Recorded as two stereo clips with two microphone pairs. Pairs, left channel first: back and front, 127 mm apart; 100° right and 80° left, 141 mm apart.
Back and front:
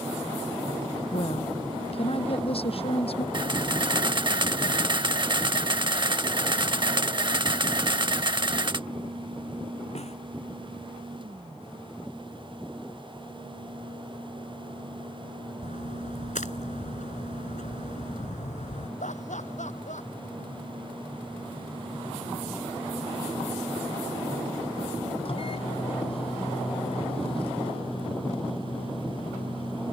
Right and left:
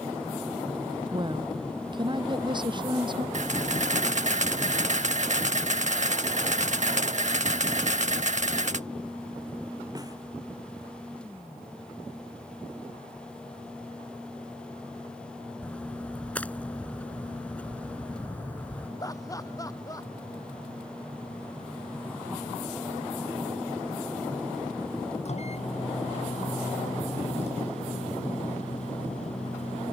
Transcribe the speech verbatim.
Well, can I get this assurance?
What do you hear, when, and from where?
1.1 s a woman speaking: 135° left; by 3.2 s 140° left
3.3 s a camera shutter: 50° left
9.9 s a snare drum: 145° left
15.6 s a splash: straight behind
19.0 s laughter: 165° right
25.2 s a microwave: 140° right